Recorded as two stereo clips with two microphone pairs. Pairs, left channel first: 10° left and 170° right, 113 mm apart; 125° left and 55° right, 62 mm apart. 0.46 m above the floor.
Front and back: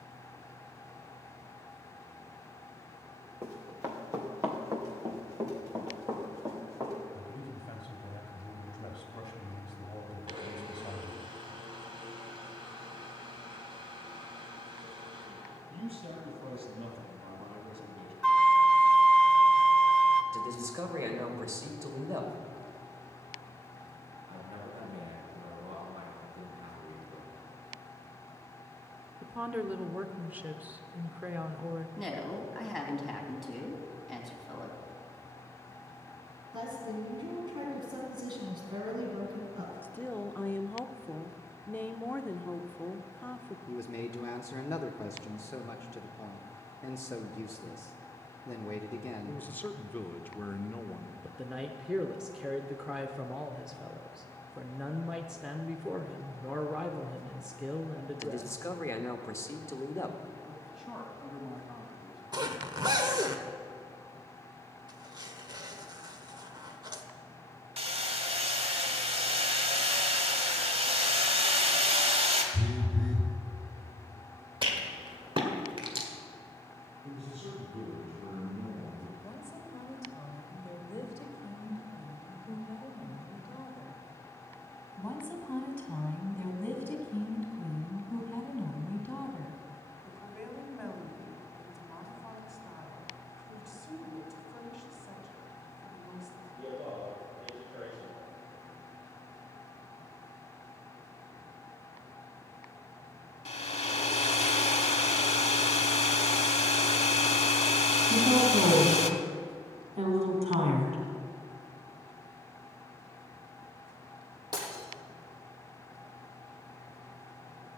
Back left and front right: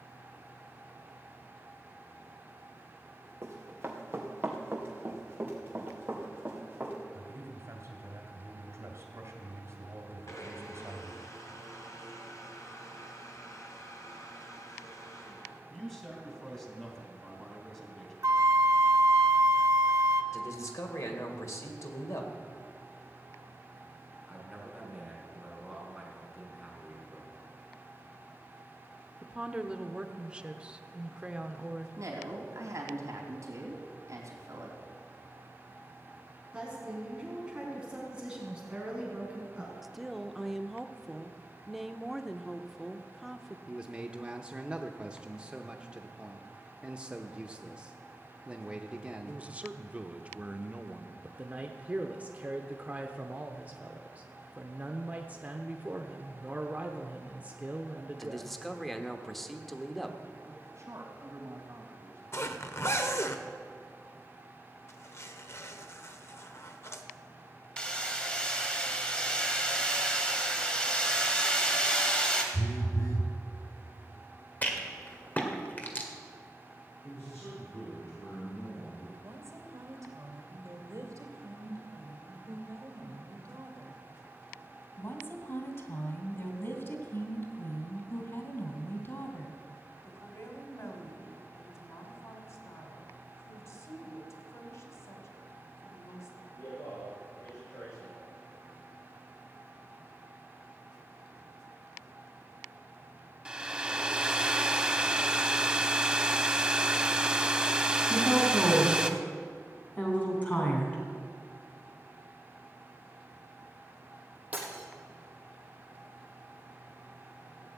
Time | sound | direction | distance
3.4 | running footsteps | 105° right | 2.5 m
7.1 | a man speaking | 30° right | 2.0 m
10.3 | a blender | 150° left | 1.7 m
15.7 | a man speaking | 150° right | 3 m
18.2 | a flute | 75° right | 0.8 m
20.3 | a man speaking | 130° left | 2 m
24.2 | a man speaking | 140° right | 5 m
29.2 | a woman speaking | 110° right | 0.8 m
32.0 | a woman speaking | 80° right | 3 m
36.5 | a woman speaking | 125° right | 4 m
39.8 | a woman speaking | 30° left | 0.7 m
43.7 | a man speaking | straight ahead | 0.8 m
49.3 | a man speaking | 35° right | 0.8 m
51.2 | a man speaking | 90° right | 0.8 m
58.2 | a man speaking | 45° left | 1.0 m
60.4 | a man speaking | 85° right | 3 m
62.3 | a zipper | 150° left | 1.0 m
67.8 | hammering | 155° right | 1.6 m
72.5 | a phone buzzing | 100° left | 4.5 m
74.6 | a rattle | straight behind | 1.9 m
77.0 | a man speaking | 165° left | 4 m
79.2 | a woman speaking | 50° right | 2.5 m
85.0 | a woman speaking | 85° left | 2.5 m
90.0 | a woman speaking | 100° left | 3 m
96.5 | a man speaking | 115° left | 7.5 m
103.5 | a hair dryer | 25° left | 0.9 m
108.1 | a woman speaking | 170° right | 3.5 m
114.5 | breaking glass | 115° right | 4 m